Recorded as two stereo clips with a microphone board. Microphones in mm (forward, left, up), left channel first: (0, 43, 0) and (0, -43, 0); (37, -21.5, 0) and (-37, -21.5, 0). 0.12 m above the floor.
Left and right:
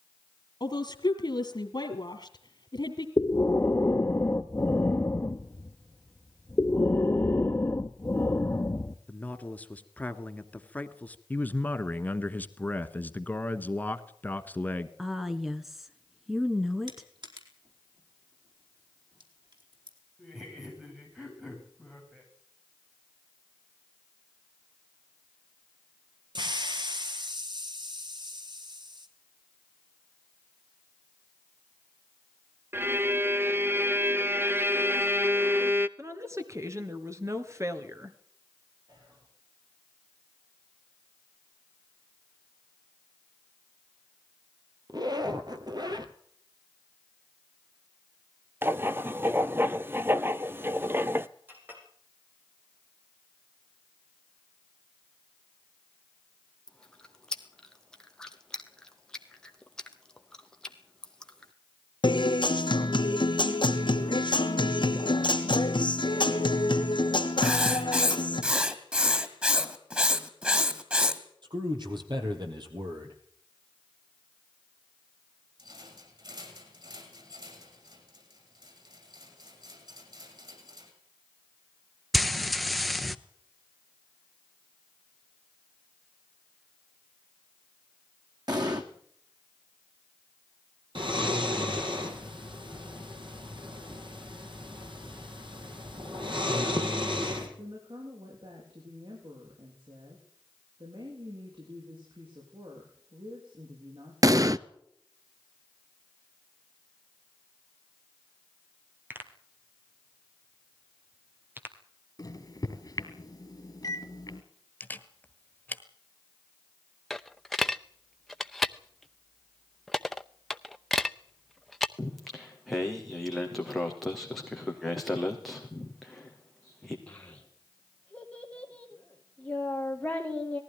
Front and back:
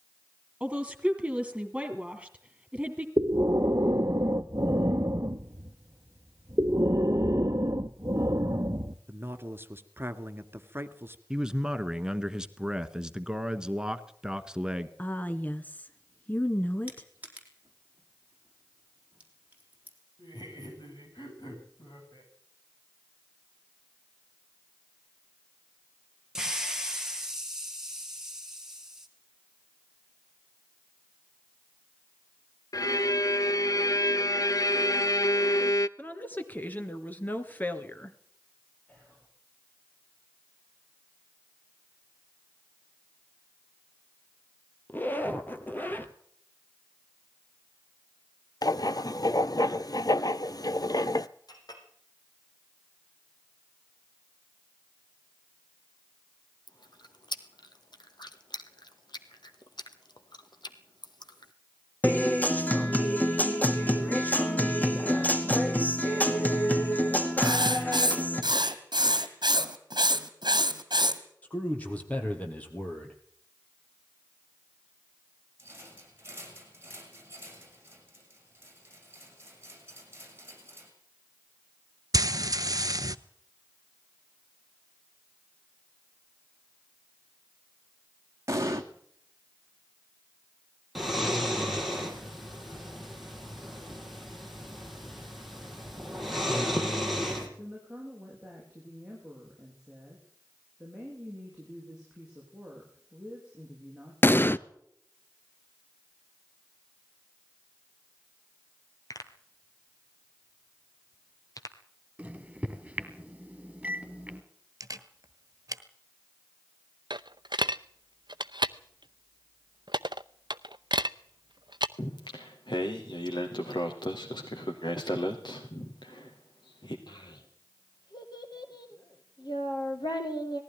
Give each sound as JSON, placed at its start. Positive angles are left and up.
{"t": 0.6, "sound": "a woman speaking", "azimuth_deg": 100, "distance_m": 2.5}
{"t": 3.2, "sound": "breathing", "azimuth_deg": 150, "distance_m": 0.8}
{"t": 9.1, "sound": "a man speaking", "azimuth_deg": 150, "distance_m": 1.3}
{"t": 11.3, "sound": "a man speaking", "azimuth_deg": 115, "distance_m": 1.1}
{"t": 15.0, "sound": "a woman speaking", "azimuth_deg": -10, "distance_m": 1.1}
{"t": 16.9, "sound": "crushing", "azimuth_deg": -110, "distance_m": 4.5}
{"t": 20.2, "sound": "laughter", "azimuth_deg": -10, "distance_m": 10.0}
{"t": 26.4, "sound": "a hiss", "azimuth_deg": -100, "distance_m": 2.5}
{"t": 32.7, "sound": "a violin", "azimuth_deg": -30, "distance_m": 0.5}
{"t": 36.0, "sound": "a woman speaking", "azimuth_deg": -55, "distance_m": 1.8}
{"t": 38.9, "sound": "whispering", "azimuth_deg": -65, "distance_m": 3.5}
{"t": 44.9, "sound": "a zipper", "azimuth_deg": -60, "distance_m": 1.5}
{"t": 48.6, "sound": "writing", "azimuth_deg": -30, "distance_m": 0.6}
{"t": 51.5, "sound": "a clink", "azimuth_deg": -25, "distance_m": 4.0}
{"t": 56.7, "sound": "chewing", "azimuth_deg": 5, "distance_m": 1.5}
{"t": 62.0, "sound": "a guitar", "azimuth_deg": 70, "distance_m": 2.5}
{"t": 67.4, "sound": "writing", "azimuth_deg": -170, "distance_m": 1.6}
{"t": 71.4, "sound": "a man speaking", "azimuth_deg": -70, "distance_m": 3.5}
{"t": 75.6, "sound": "a rattle", "azimuth_deg": -120, "distance_m": 6.5}
{"t": 82.1, "sound": "frying", "azimuth_deg": 180, "distance_m": 0.6}
{"t": 88.5, "sound": "an explosion", "azimuth_deg": -130, "distance_m": 2.0}
{"t": 91.0, "sound": "snoring", "azimuth_deg": -90, "distance_m": 4.5}
{"t": 97.6, "sound": "a woman speaking", "azimuth_deg": -95, "distance_m": 7.0}
{"t": 104.2, "sound": "an explosion", "azimuth_deg": -55, "distance_m": 0.5}
{"t": 109.1, "sound": "a pop", "azimuth_deg": -25, "distance_m": 1.6}
{"t": 112.2, "sound": "a microwave", "azimuth_deg": 110, "distance_m": 2.0}
{"t": 114.8, "sound": "a camera shutter", "azimuth_deg": 155, "distance_m": 1.3}
{"t": 117.1, "sound": "a dropped coin", "azimuth_deg": 175, "distance_m": 0.6}
{"t": 122.0, "sound": "singing", "azimuth_deg": 0, "distance_m": 3.0}
{"t": 127.1, "sound": "a child speaking", "azimuth_deg": 15, "distance_m": 3.5}